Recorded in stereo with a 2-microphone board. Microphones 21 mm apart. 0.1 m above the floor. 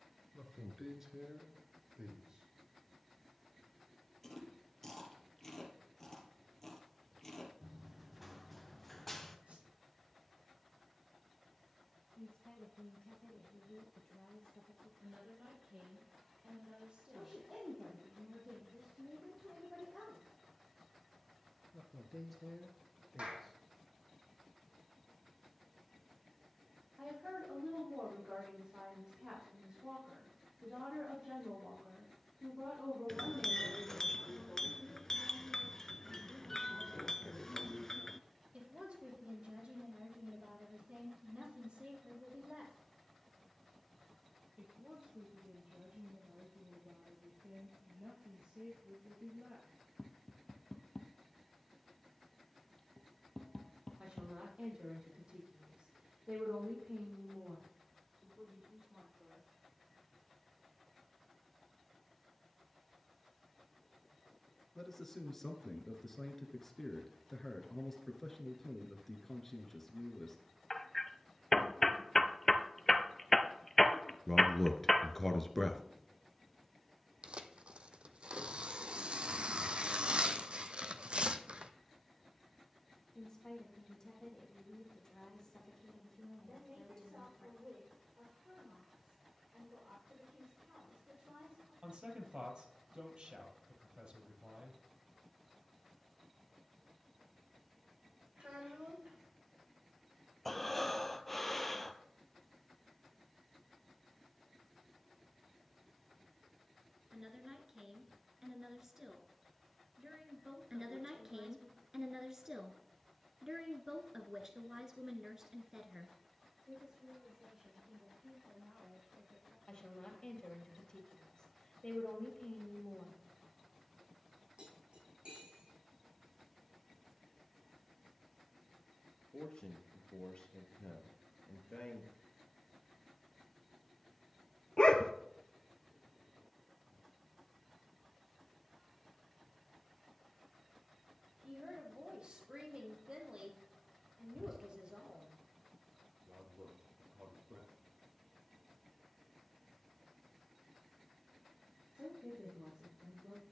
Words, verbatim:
Nog geen tijd meer, deze. Another night came, and another still. Why should anybody be more dangerous to me than to anybody else? Nog geen tijd meer, deze. I have heard a little more regarding Simon's cat and Miss Walker, the daughter of General Walker, who brought over one man. If once we begin judging and arguing about everything, nothing sacred will be left. If once we begin judging and arguing about everything, nothing sacred will be left. I shall not enter into particulars. They would only pain you more. Before you eat my breath. Let us assume something of the scientific spirit, the hard, almost professional tone of the conscientious realist. Ron looked and caught his breath. In spite of being tepid, it relieved the dry, suffocating feeling. Then make yourself a wig or fur masks and go up to the king's palace to try. On second thoughts, don't shout, the professor replied. Honey? Another night came, and another still. During both another night came, and another still. During both of which the wise woman nursed and fed her. With this realization came the painful knowledge of the I shall not enter into particulars. They would only pain you more. Fortune, of course, had come, and fame. He heard a voice screaming thinly and knew it was his own. Rod looked and caught his breath. So vivid was it when both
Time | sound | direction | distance
0.3 | a man speaking | 15° left (ahead or behind) | 1.4 m
4.2 | chewing | 15° left (ahead or behind) | 3 m
7.6 | running footsteps | 15° right (ahead or behind) | 1.5 m
9.5 | a whoosh | 85° right | 5.5 m
12.2 | a woman speaking | 45° left (ahead or behind) | 2 m
15.0 | a woman speaking | 60° right (ahead or behind) | 3 m
17.1 | a woman speaking | 10° right (ahead or behind) | 3.5 m
21.7 | a man speaking | 5° left (ahead or behind) | 1.7 m
23.2 | a clap | 70° right (ahead or behind) | 3 m
27.0 | a woman speaking | 40° right (ahead or behind) | 4.5 m
33.1 | a clink | 20° left (ahead or behind) | 0.7 m
38.5 | a woman speaking | 70° right (ahead or behind) | 4.5 m
44.6 | a woman speaking | 55° right (ahead or behind) | 2.5 m
50.0 | tapping | 25° left (ahead or behind) | 0.7 m
54.0 | a woman speaking | 55° right (ahead or behind) | 3.5 m
58.2 | a woman speaking | 30° right (ahead or behind) | 4 m
64.8 | a man speaking | 15° left (ahead or behind) | 1.8 m
70.7 | hammering | 10° left (ahead or behind) | 0.8 m
74.3 | a man speaking | 10° left (ahead or behind) | 1.2 m
77.2 | tearing paper | 60° right (ahead or behind) | 0.8 m
83.2 | a woman speaking | 25° left (ahead or behind) | 4.5 m
86.5 | a woman speaking | 75° right (ahead or behind) | 6 m
91.8 | a man speaking | 50° right (ahead or behind) | 3 m
98.4 | a child speaking | 70° right (ahead or behind) | 4 m
100.5 | breathing | 10° left (ahead or behind) | 0.8 m
107.1 | a woman speaking | 25° right (ahead or behind) | 1.8 m
110.7 | a woman speaking | 25° right (ahead or behind) | 1.1 m
116.7 | a woman speaking | 30° right (ahead or behind) | 5 m
119.7 | a woman speaking | 35° left (ahead or behind) | 3 m
124.6 | cutlery clinking | 60° right (ahead or behind) | 4 m
129.3 | a man speaking | 55° left (ahead or behind) | 2.0 m
134.8 | a dog barking | 45° left (ahead or behind) | 1.0 m
141.4 | a woman speaking | 45° right (ahead or behind) | 3.5 m
144.3 | whispering | 15° right (ahead or behind) | 2.5 m
146.3 | a man speaking | 50° right (ahead or behind) | 2.5 m
151.9 | a woman speaking | 45° right (ahead or behind) | 4 m